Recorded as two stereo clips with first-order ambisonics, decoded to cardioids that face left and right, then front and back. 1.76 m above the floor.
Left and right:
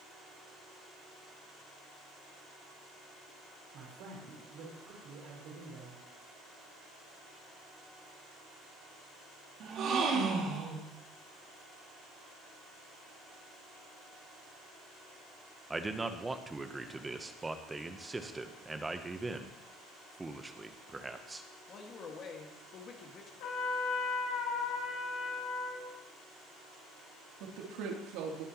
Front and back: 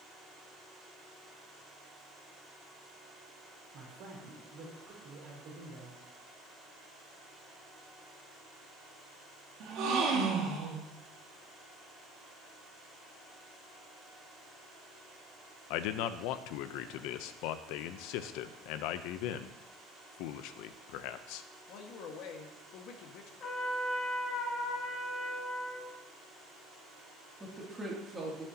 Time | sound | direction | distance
3.7 | a man speaking | 130° right | 4 m
9.6 | a gasp | 140° right | 2.5 m
15.7 | a man speaking | 10° right | 0.7 m
21.7 | a man speaking | 35° left | 1.7 m
23.4 | a trumpet | 60° left | 2 m
27.4 | a woman speaking | 100° right | 2.5 m